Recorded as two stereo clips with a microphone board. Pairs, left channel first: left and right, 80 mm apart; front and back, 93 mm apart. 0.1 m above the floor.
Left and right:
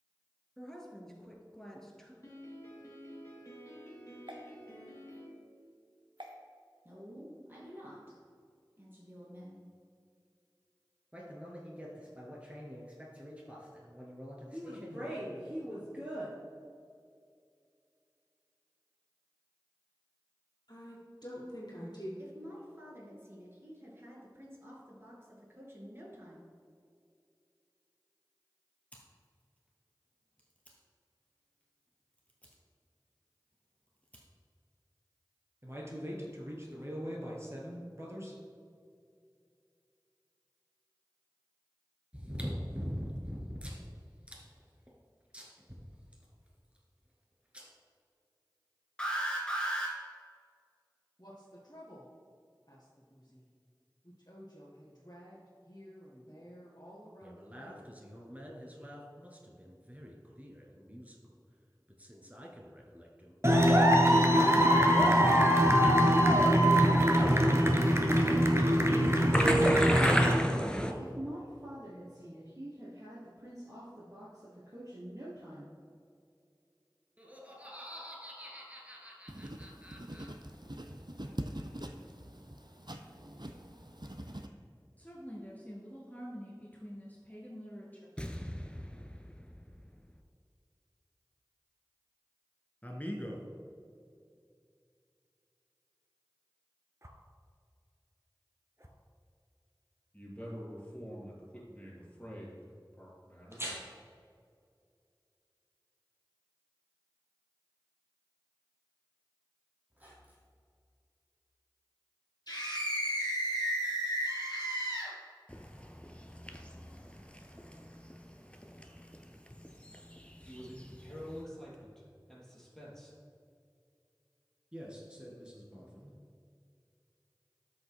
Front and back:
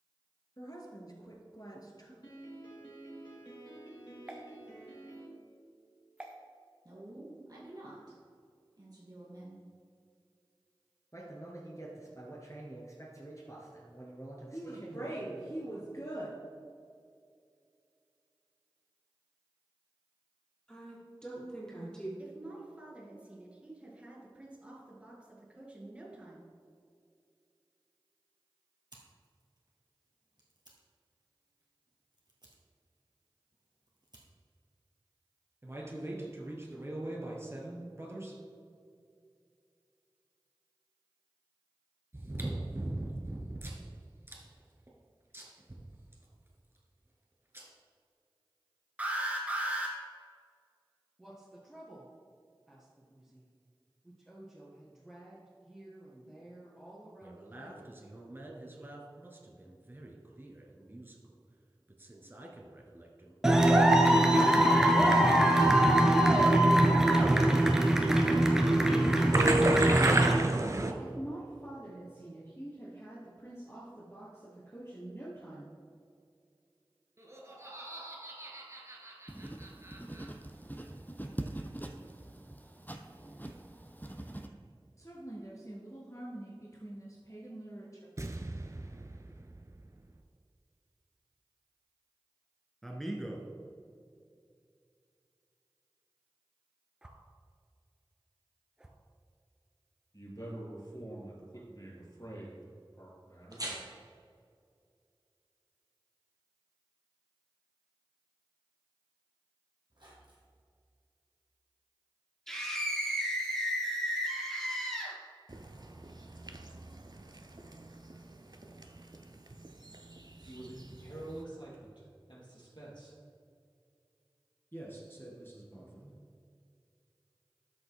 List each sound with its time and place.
0.6 s a woman speaking: 10° left, 1.7 m
2.2 s a piano: 40° left, 3 m
4.3 s a pop: 105° right, 1.4 m
6.8 s a woman speaking: 145° right, 3 m
11.1 s a man speaking: 25° right, 1.6 m
14.5 s a woman speaking: 25° right, 1.7 m
20.7 s a woman speaking: 80° left, 2.5 m
22.2 s a woman speaking: 115° right, 2.0 m
28.9 s scissors: 160° left, 1.7 m
35.6 s a man speaking: 130° right, 1.9 m
42.1 s chewing: 150° right, 1.4 m
49.0 s an alarm: 145° left, 1.8 m
51.2 s a woman speaking: 80° left, 1.8 m
57.2 s a man speaking: 140° right, 1.3 m
63.4 s a clap: 100° right, 1.0 m
69.3 s a splash: 160° left, 0.6 m
71.0 s a woman speaking: 55° right, 2 m
77.2 s laughter: 150° right, 1.4 m
79.3 s writing: 70° right, 0.7 m
85.0 s a woman speaking: 30° left, 1.5 m
88.2 s an explosion: 160° left, 0.6 m
92.8 s a man speaking: 80° left, 1.1 m
97.0 s a whoosh: 105° right, 0.9 m
100.1 s a man speaking: 25° left, 2.5 m
103.5 s tearing paper: 140° right, 1.8 m
109.9 s a squeak: 155° right, 2.5 m
112.5 s a scream: 85° left, 2.5 m
115.5 s a bird: 160° left, 0.6 m
120.5 s a man speaking: 5° left, 3 m
124.7 s a man speaking: 30° right, 1.7 m